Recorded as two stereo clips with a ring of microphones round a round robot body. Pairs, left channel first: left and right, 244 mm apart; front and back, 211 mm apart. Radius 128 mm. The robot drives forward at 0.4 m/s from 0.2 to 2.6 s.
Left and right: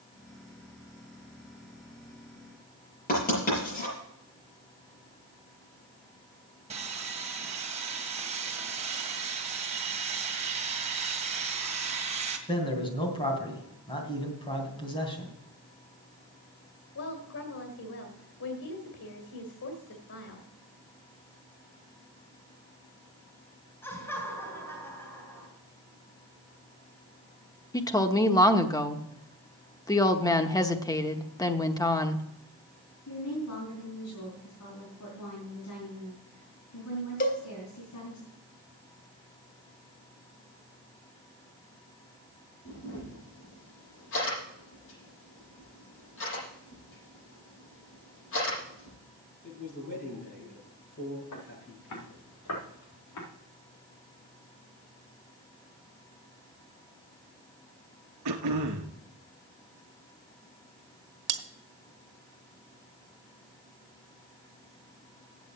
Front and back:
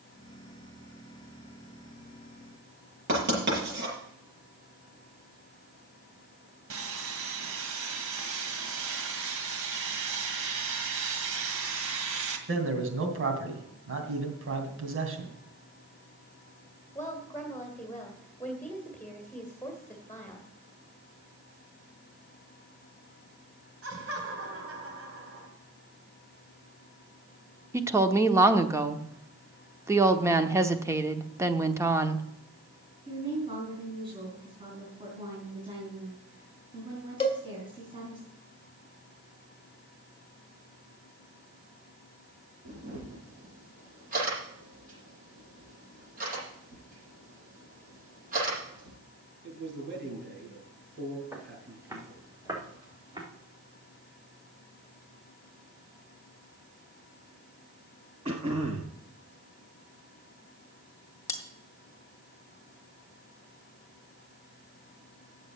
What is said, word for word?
Then there is no property, not even private possession. Well, grumble as he will, when Venus appears, he is forced to smile. You told me long ago. The old man hesitated, then went on. He remained longer than usual with his bottle of port wine in the dining room, and when he went upstairs, he sat himself. It was the wedding day of four happy people.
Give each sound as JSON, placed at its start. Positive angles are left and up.
{"t": 3.1, "sound": "writing", "azimuth_deg": 145, "distance_m": 7.5}
{"t": 6.7, "sound": "sawing", "azimuth_deg": -155, "distance_m": 1.7}
{"t": 12.5, "sound": "a man speaking", "azimuth_deg": 160, "distance_m": 3.0}
{"t": 16.9, "sound": "a woman speaking", "azimuth_deg": 80, "distance_m": 2.0}
{"t": 23.8, "sound": "laughter", "azimuth_deg": 170, "distance_m": 3.0}
{"t": 27.7, "sound": "a woman speaking", "azimuth_deg": 130, "distance_m": 1.0}
{"t": 33.1, "sound": "a woman speaking", "azimuth_deg": 115, "distance_m": 4.0}
{"t": 37.2, "sound": "a cowbell", "azimuth_deg": 55, "distance_m": 1.8}
{"t": 42.6, "sound": "a camera shutter", "azimuth_deg": 130, "distance_m": 7.5}
{"t": 49.4, "sound": "a man speaking", "azimuth_deg": 145, "distance_m": 6.5}
{"t": 51.3, "sound": "footsteps", "azimuth_deg": 100, "distance_m": 5.0}
{"t": 58.2, "sound": "throat clearing", "azimuth_deg": -110, "distance_m": 1.3}
{"t": 61.3, "sound": "cutlery clinking", "azimuth_deg": -75, "distance_m": 1.2}